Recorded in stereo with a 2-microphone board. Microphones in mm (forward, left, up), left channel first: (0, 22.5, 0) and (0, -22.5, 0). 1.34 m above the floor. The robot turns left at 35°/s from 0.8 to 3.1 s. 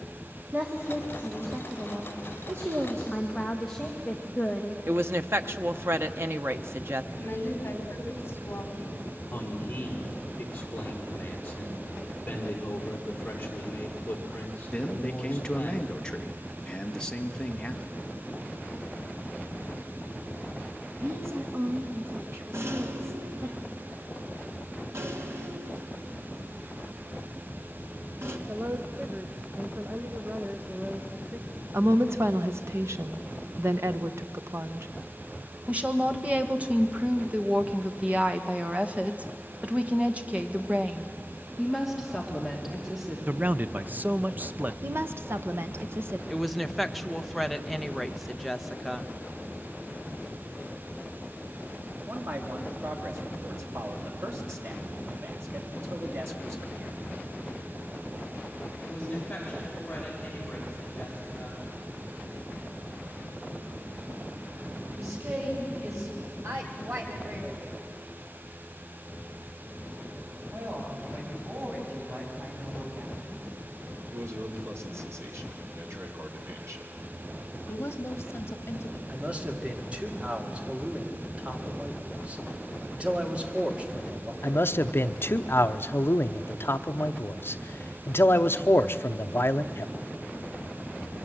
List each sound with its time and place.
0.5 s a woman speaking: 35° right, 2 m; by 3.5 s 115° right, 2 m
3.1 s a woman speaking: 10° left (ahead or behind), 1.6 m
4.8 s a woman speaking: 60° right (ahead or behind), 0.9 m
7.1 s a woman speaking: 55° left (ahead or behind), 3.5 m
9.3 s a man speaking: 30° left (ahead or behind), 5 m
14.7 s a man speaking: 20° left (ahead or behind), 1.3 m
21.0 s a woman speaking: 75° right (ahead or behind), 1.8 m
22.5 s a rattle: 65° right (ahead or behind), 1.8 m
28.5 s a woman speaking: 35° right (ahead or behind), 1.0 m
31.7 s a woman speaking: 75° right (ahead or behind), 1.1 m
35.7 s a woman speaking: 30° right (ahead or behind), 1.7 m
41.6 s a woman speaking: 5° right (ahead or behind), 2.5 m
43.3 s a man speaking: 40° right (ahead or behind), 0.6 m
44.8 s a woman speaking: 60° right (ahead or behind), 0.9 m
46.3 s a woman speaking: centre (ahead or behind), 0.9 m
52.1 s a man speaking: 75° right (ahead or behind), 3 m
58.8 s a woman speaking: 25° left (ahead or behind), 7.5 m
65.0 s a man speaking: 85° right, 8 m
66.4 s a woman speaking: 85° right, 4.5 m
70.5 s a woman speaking: 60° right (ahead or behind), 7.5 m
74.1 s a man speaking: 80° right, 3 m
77.7 s a woman speaking: 60° left (ahead or behind), 2.0 m
79.1 s a man speaking: 25° right (ahead or behind), 2.5 m
84.4 s a man speaking: 55° left (ahead or behind), 0.8 m